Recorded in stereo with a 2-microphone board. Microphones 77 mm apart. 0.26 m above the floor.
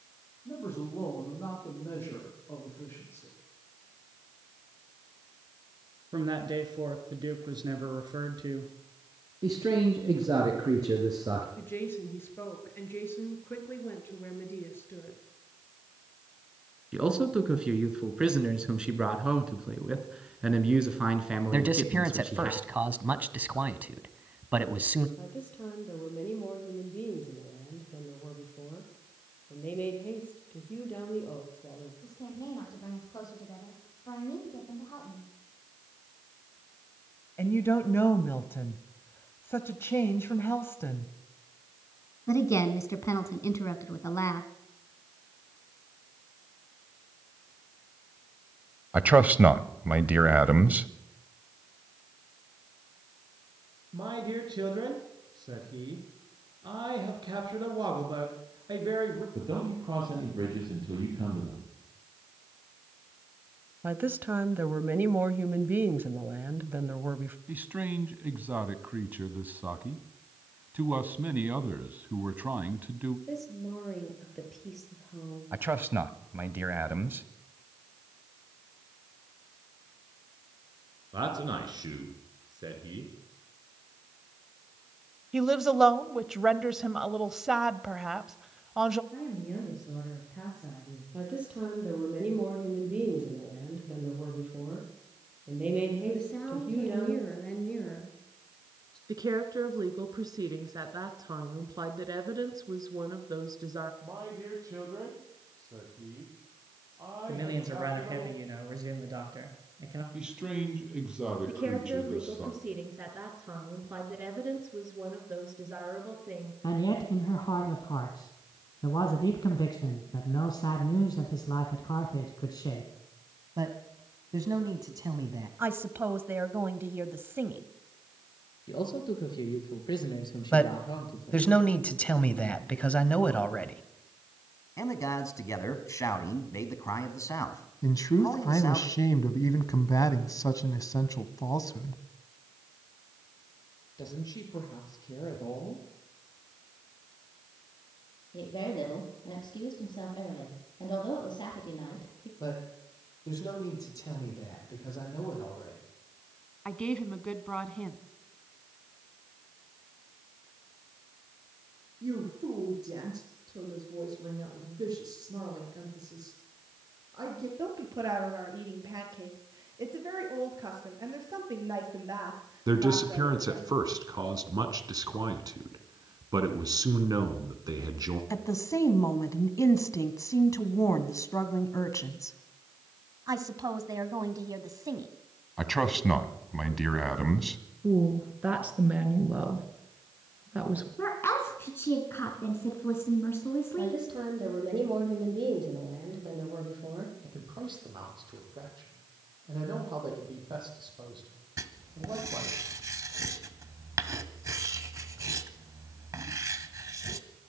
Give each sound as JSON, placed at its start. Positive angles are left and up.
{"t": 0.5, "sound": "a man speaking", "side_deg": 25, "distance_m": 9.5}
{"t": 6.1, "sound": "a man speaking", "side_deg": -65, "distance_m": 3.5}
{"t": 9.4, "sound": "a man speaking", "side_deg": -50, "distance_m": 4.0}
{"t": 11.6, "sound": "a woman speaking", "side_deg": 25, "distance_m": 5.0}
{"t": 16.9, "sound": "a man speaking", "side_deg": -10, "distance_m": 3.0}
{"t": 21.5, "sound": "a man speaking", "side_deg": -20, "distance_m": 1.4}
{"t": 25.2, "sound": "a woman speaking", "side_deg": 20, "distance_m": 6.0}
{"t": 32.0, "sound": "a woman speaking", "side_deg": 45, "distance_m": 10.0}
{"t": 37.4, "sound": "a woman speaking", "side_deg": 30, "distance_m": 1.3}
{"t": 42.3, "sound": "a woman speaking", "side_deg": 40, "distance_m": 2.0}
{"t": 48.9, "sound": "a man speaking", "side_deg": -20, "distance_m": 0.9}
{"t": 53.9, "sound": "a man speaking", "side_deg": -70, "distance_m": 4.0}
{"t": 59.4, "sound": "a man speaking", "side_deg": -75, "distance_m": 5.5}
{"t": 63.8, "sound": "a woman speaking", "side_deg": -25, "distance_m": 1.0}
{"t": 67.5, "sound": "a man speaking", "side_deg": -25, "distance_m": 1.4}
{"t": 73.3, "sound": "a woman speaking", "side_deg": 0, "distance_m": 6.0}
{"t": 75.5, "sound": "a man speaking", "side_deg": -25, "distance_m": 1.4}
{"t": 81.1, "sound": "a man speaking", "side_deg": -65, "distance_m": 5.0}
{"t": 85.3, "sound": "a woman speaking", "side_deg": -5, "distance_m": 0.9}
{"t": 89.1, "sound": "a woman speaking", "side_deg": 5, "distance_m": 6.5}
{"t": 91.1, "sound": "a woman speaking", "side_deg": -15, "distance_m": 7.0}
{"t": 96.1, "sound": "a woman speaking", "side_deg": 5, "distance_m": 5.0}
{"t": 99.1, "sound": "a woman speaking", "side_deg": -55, "distance_m": 3.0}
{"t": 104.0, "sound": "a man speaking", "side_deg": -50, "distance_m": 9.0}
{"t": 107.3, "sound": "a man speaking", "side_deg": -55, "distance_m": 4.0}
{"t": 110.1, "sound": "a man speaking", "side_deg": -10, "distance_m": 6.5}
{"t": 111.5, "sound": "a woman speaking", "side_deg": -35, "distance_m": 4.5}
{"t": 116.6, "sound": "a man speaking", "side_deg": 65, "distance_m": 2.5}
{"t": 123.6, "sound": "a man speaking", "side_deg": -50, "distance_m": 1.9}
{"t": 125.6, "sound": "a woman speaking", "side_deg": -30, "distance_m": 1.3}
{"t": 128.7, "sound": "a man speaking", "side_deg": 75, "distance_m": 5.0}
{"t": 130.5, "sound": "a man speaking", "side_deg": 20, "distance_m": 1.6}
{"t": 134.8, "sound": "a man speaking", "side_deg": 45, "distance_m": 2.0}
{"t": 137.8, "sound": "a man speaking", "side_deg": 50, "distance_m": 1.6}
{"t": 144.0, "sound": "a woman speaking", "side_deg": 55, "distance_m": 6.0}
{"t": 148.3, "sound": "a woman speaking", "side_deg": 75, "distance_m": 7.0}
{"t": 152.4, "sound": "a man speaking", "side_deg": 45, "distance_m": 9.5}
{"t": 156.7, "sound": "a woman speaking", "side_deg": 15, "distance_m": 1.8}
{"t": 162.0, "sound": "a woman speaking", "side_deg": -60, "distance_m": 5.5}
{"t": 167.6, "sound": "a woman speaking", "side_deg": -50, "distance_m": 5.5}
{"t": 172.7, "sound": "a man speaking", "side_deg": -55, "distance_m": 3.0}
{"t": 178.3, "sound": "a woman speaking", "side_deg": 45, "distance_m": 2.5}
{"t": 183.3, "sound": "a woman speaking", "side_deg": -50, "distance_m": 1.8}
{"t": 185.6, "sound": "a man speaking", "side_deg": 0, "distance_m": 2.0}
{"t": 187.8, "sound": "a woman speaking", "side_deg": -20, "distance_m": 4.0}
{"t": 191.0, "sound": "a woman speaking", "side_deg": 30, "distance_m": 3.5}
{"t": 193.8, "sound": "a woman speaking", "side_deg": -80, "distance_m": 9.0}
{"t": 197.2, "sound": "a man speaking", "side_deg": -75, "distance_m": 8.5}
{"t": 201.6, "sound": "writing", "side_deg": -45, "distance_m": 1.6}